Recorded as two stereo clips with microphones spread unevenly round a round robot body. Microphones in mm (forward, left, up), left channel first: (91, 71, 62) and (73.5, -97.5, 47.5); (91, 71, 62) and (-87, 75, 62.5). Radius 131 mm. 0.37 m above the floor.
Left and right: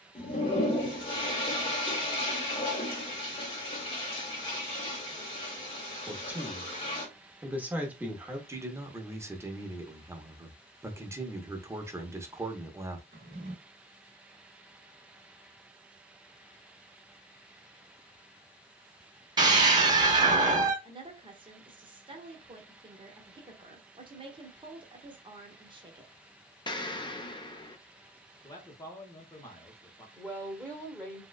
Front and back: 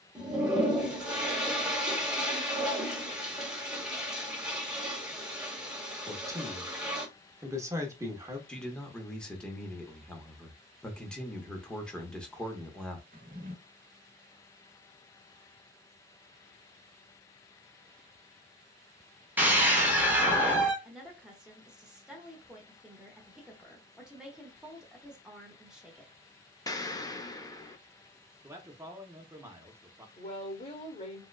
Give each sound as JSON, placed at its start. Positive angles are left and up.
{"t": 0.1, "sound": "a toilet flushing", "azimuth_deg": 100, "distance_m": 1.5}
{"t": 6.1, "sound": "a man speaking", "azimuth_deg": -145, "distance_m": 1.0}
{"t": 8.5, "sound": "a man speaking", "azimuth_deg": -75, "distance_m": 0.8}
{"t": 13.1, "sound": "a drawer", "azimuth_deg": -145, "distance_m": 1.0}
{"t": 19.4, "sound": "a scream", "azimuth_deg": -110, "distance_m": 0.9}
{"t": 20.9, "sound": "a woman speaking", "azimuth_deg": -95, "distance_m": 1.1}
{"t": 26.7, "sound": "an explosion", "azimuth_deg": 45, "distance_m": 0.8}
{"t": 28.4, "sound": "a man speaking", "azimuth_deg": 130, "distance_m": 0.8}
{"t": 30.2, "sound": "a woman speaking", "azimuth_deg": 0, "distance_m": 1.4}